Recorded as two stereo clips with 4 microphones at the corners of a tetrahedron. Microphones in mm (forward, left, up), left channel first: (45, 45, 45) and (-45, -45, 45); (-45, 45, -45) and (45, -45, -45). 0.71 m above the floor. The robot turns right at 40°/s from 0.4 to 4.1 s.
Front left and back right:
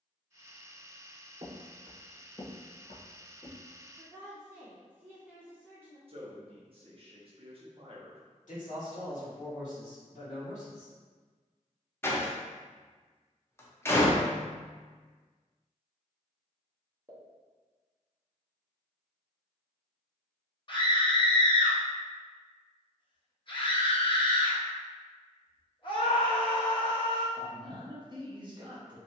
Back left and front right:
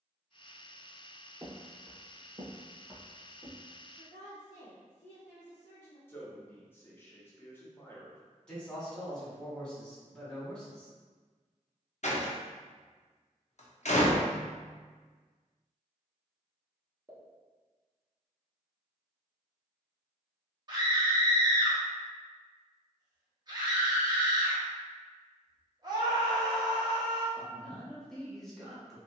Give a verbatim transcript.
For God's sake, see if there's a search in the. So we need six Shakespeare's in Fire Earth. Six lost stalls for four horses, but no horses. None of these got the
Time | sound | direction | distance
1.4 | footsteps | 115° right | 1.2 m
4.0 | a woman speaking | 145° left | 1.6 m
6.1 | a man speaking | 160° right | 0.9 m
8.5 | a man speaking | 55° left | 1.6 m
12.0 | a door slam | 115° left | 0.5 m
17.1 | a pop | 90° right | 0.8 m
20.7 | a scream | straight ahead | 0.8 m
27.4 | a man speaking | 140° right | 1.0 m